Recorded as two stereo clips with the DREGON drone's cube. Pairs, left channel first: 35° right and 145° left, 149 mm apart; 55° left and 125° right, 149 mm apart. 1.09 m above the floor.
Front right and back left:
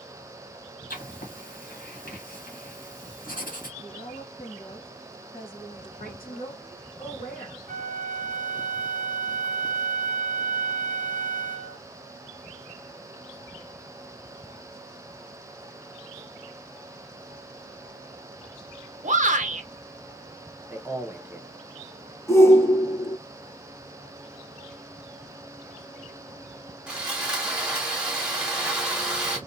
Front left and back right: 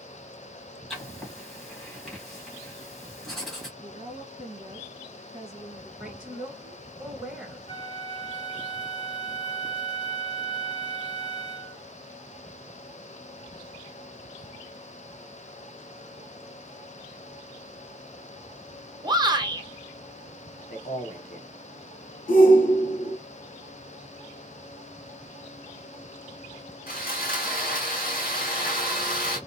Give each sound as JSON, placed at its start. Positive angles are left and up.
{"t": 0.9, "sound": "writing", "azimuth_deg": -30, "distance_m": 1.3}
{"t": 3.8, "sound": "a woman speaking", "azimuth_deg": -80, "distance_m": 1.4}
{"t": 6.0, "sound": "a woman speaking", "azimuth_deg": -40, "distance_m": 1.1}
{"t": 7.7, "sound": "a flute", "azimuth_deg": 115, "distance_m": 0.6}
{"t": 19.0, "sound": "a shout", "azimuth_deg": 175, "distance_m": 0.8}
{"t": 20.7, "sound": "a man speaking", "azimuth_deg": 70, "distance_m": 0.9}
{"t": 22.3, "sound": "a shout", "azimuth_deg": 40, "distance_m": 0.8}
{"t": 26.9, "sound": "sawing", "azimuth_deg": 60, "distance_m": 1.4}